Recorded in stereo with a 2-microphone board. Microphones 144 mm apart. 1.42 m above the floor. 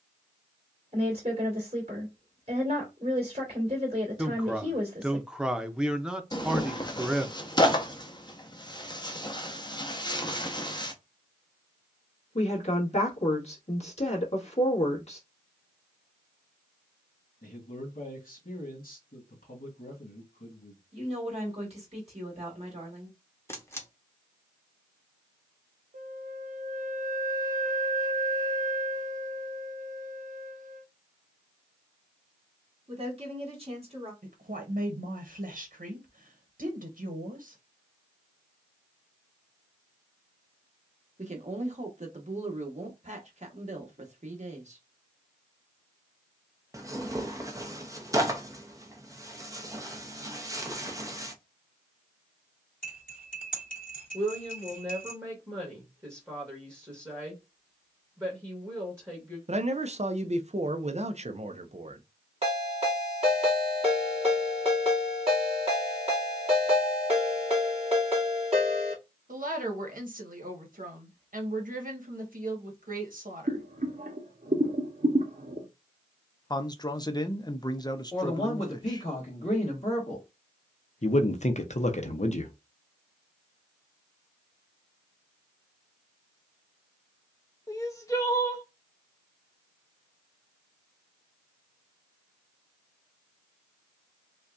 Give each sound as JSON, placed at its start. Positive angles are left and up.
{"t": 0.9, "sound": "a woman speaking", "side_deg": -45, "distance_m": 2.5}
{"t": 4.2, "sound": "a man speaking", "side_deg": -5, "distance_m": 0.6}
{"t": 6.3, "sound": "tearing paper", "side_deg": 30, "distance_m": 0.6}
{"t": 12.3, "sound": "a woman speaking", "side_deg": 50, "distance_m": 1.8}
{"t": 17.4, "sound": "a man speaking", "side_deg": 85, "distance_m": 1.5}
{"t": 20.9, "sound": "a woman speaking", "side_deg": -50, "distance_m": 2.5}
{"t": 23.5, "sound": "a camera shutter", "side_deg": 20, "distance_m": 0.9}
{"t": 25.9, "sound": "a flute", "side_deg": -65, "distance_m": 0.6}
{"t": 32.9, "sound": "a woman speaking", "side_deg": -45, "distance_m": 1.9}
{"t": 34.2, "sound": "a woman speaking", "side_deg": -75, "distance_m": 0.9}
{"t": 41.2, "sound": "a woman speaking", "side_deg": -55, "distance_m": 1.2}
{"t": 46.7, "sound": "tearing paper", "side_deg": -25, "distance_m": 0.8}
{"t": 52.8, "sound": "cutlery clinking", "side_deg": 70, "distance_m": 2.5}
{"t": 54.1, "sound": "a woman speaking", "side_deg": -20, "distance_m": 1.5}
{"t": 59.5, "sound": "a man speaking", "side_deg": -50, "distance_m": 0.6}
{"t": 62.4, "sound": "a ringtone", "side_deg": -45, "distance_m": 2.5}
{"t": 69.3, "sound": "a woman speaking", "side_deg": -75, "distance_m": 1.1}
{"t": 73.5, "sound": "boiling", "side_deg": -65, "distance_m": 0.9}
{"t": 76.5, "sound": "a man speaking", "side_deg": 30, "distance_m": 0.6}
{"t": 78.1, "sound": "a man speaking", "side_deg": 50, "distance_m": 1.6}
{"t": 81.0, "sound": "a man speaking", "side_deg": 50, "distance_m": 0.6}
{"t": 87.7, "sound": "crying", "side_deg": 20, "distance_m": 0.7}